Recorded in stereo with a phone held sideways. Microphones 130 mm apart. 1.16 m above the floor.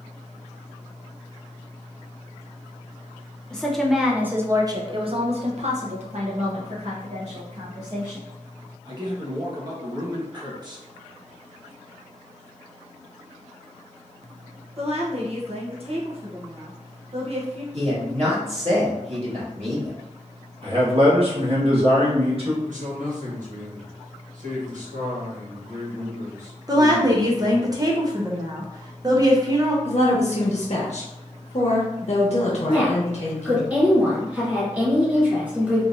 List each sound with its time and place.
3.5 s a woman speaking: 5° left (ahead or behind), 0.9 m; by 8.2 s 50° right (ahead or behind), 1.8 m
8.8 s a man speaking: 35° right (ahead or behind), 1.2 m
14.8 s a woman speaking: 50° right (ahead or behind), 0.7 m
17.7 s a man speaking: 55° right (ahead or behind), 1.4 m
20.6 s a man speaking: 50° right (ahead or behind), 1.3 m
22.6 s a man speaking: 75° right (ahead or behind), 1.4 m
26.7 s a woman speaking: 30° right (ahead or behind), 0.7 m
29.9 s a woman speaking: 55° left (ahead or behind), 0.8 m
32.7 s a woman speaking: 10° right (ahead or behind), 1.9 m